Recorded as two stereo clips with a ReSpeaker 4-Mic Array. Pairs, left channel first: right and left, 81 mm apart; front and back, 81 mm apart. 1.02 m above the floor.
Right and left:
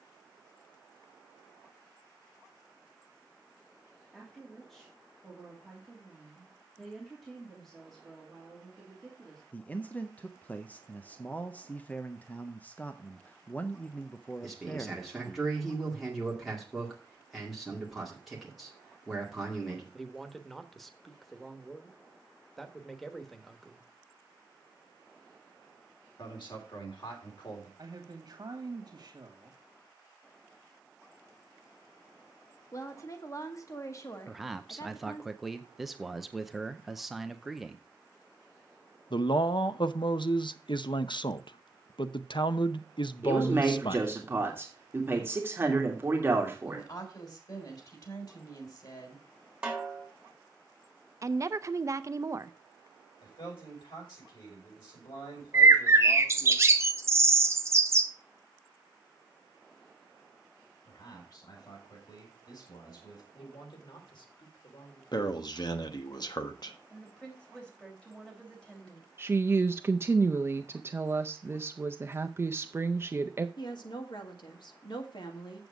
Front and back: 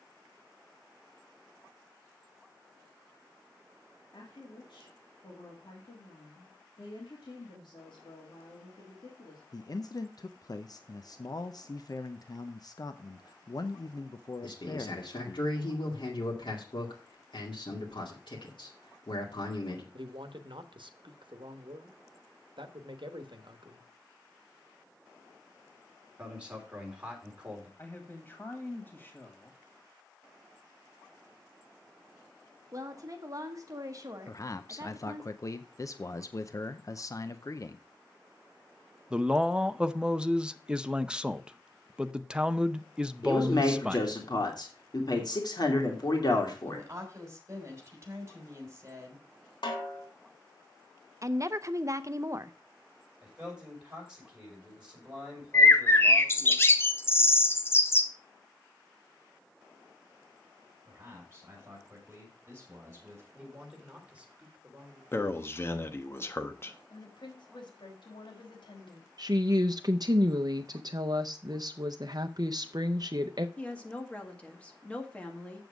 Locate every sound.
4.1 s a woman speaking: straight ahead, 2.5 m
9.5 s a man speaking: 20° right, 0.6 m
14.4 s a man speaking: straight ahead, 2 m
19.9 s a man speaking: 175° right, 1.1 m
26.2 s a man speaking: 105° right, 3.5 m
27.8 s a man speaking: 60° left, 2.0 m
32.7 s a woman speaking: 135° right, 1.2 m
34.3 s a man speaking: 5° left, 0.6 m
39.1 s a man speaking: 100° right, 0.6 m
43.2 s a man speaking: 30° left, 2 m
46.6 s a woman speaking: 125° right, 3.5 m
49.6 s a snare drum: 10° left, 3 m
51.2 s a woman speaking: 135° left, 0.6 m
53.2 s a man speaking: 100° right, 5 m
55.5 s a bird: 50° left, 0.9 m
60.9 s a man speaking: 120° right, 4.5 m
63.3 s a man speaking: 105° right, 3 m
65.1 s a man speaking: 60° right, 1.2 m
66.9 s a woman speaking: 10° right, 4 m
69.2 s a woman speaking: 150° left, 0.5 m
73.6 s a woman speaking: 75° right, 1.9 m